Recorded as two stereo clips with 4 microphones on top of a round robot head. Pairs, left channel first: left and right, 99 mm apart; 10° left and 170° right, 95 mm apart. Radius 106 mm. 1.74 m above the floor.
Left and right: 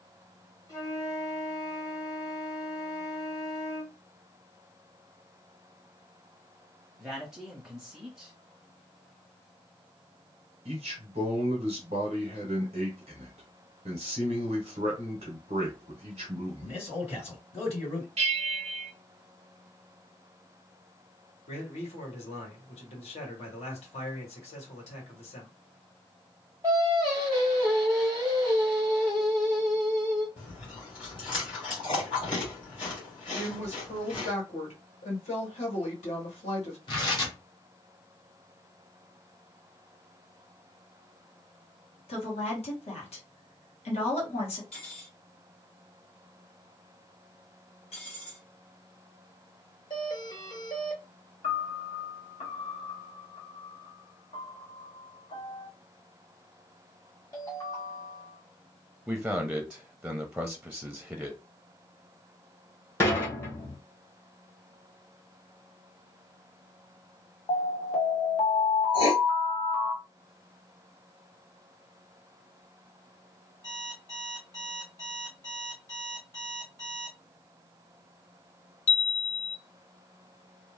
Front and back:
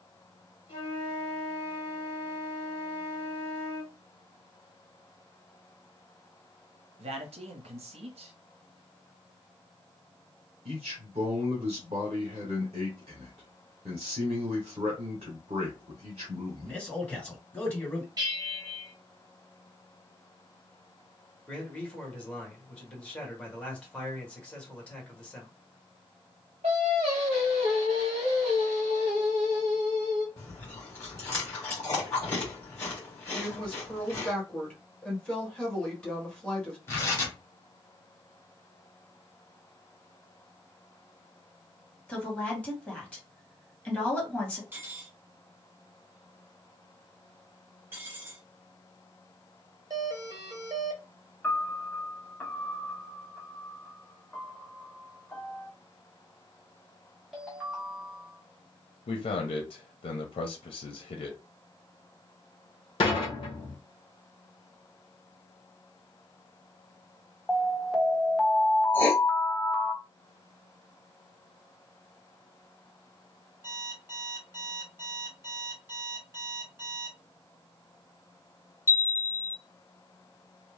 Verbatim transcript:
Vanity and conceit. Each bone of his body had an ache in it, and seemingly threatened to break with each movement. Miss Oldcastle, go to your room. Grant reformed his line, which had been shattered by the last fiery and successful attack of the cell. Grant was hurled backward and fell heavily down a flight of... So the lad did that, and all at once... We found it, then the precipices hid it.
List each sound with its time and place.
0.7 s a flute: 40° left, 1.0 m
7.0 s a man speaking: 175° right, 0.7 m
10.7 s a man speaking: 125° right, 0.9 m
16.6 s a man speaking: 80° left, 1.8 m
18.2 s a bell: 110° right, 0.6 m
21.5 s a man speaking: 85° left, 1.3 m
26.6 s singing: 155° right, 0.8 m
30.4 s chewing: 65° left, 2 m
33.3 s a woman speaking: 90° left, 1.4 m
36.9 s tearing paper: 60° left, 0.8 m
42.1 s a woman speaking: 85° left, 1.6 m
44.7 s cutlery clinking: 125° left, 1.3 m
49.9 s a doorbell: 140° left, 1.1 m
51.4 s a piano: 80° left, 0.8 m
57.3 s a ringtone: 105° left, 0.7 m
59.1 s a man speaking: 10° right, 0.5 m
63.0 s dishes clattering: 30° left, 1.0 m
67.5 s an alarm: 100° left, 1.1 m
68.9 s writing: 75° left, 0.7 m
73.6 s an alarm clock: 150° left, 1.0 m
78.9 s a chime: 80° left, 0.8 m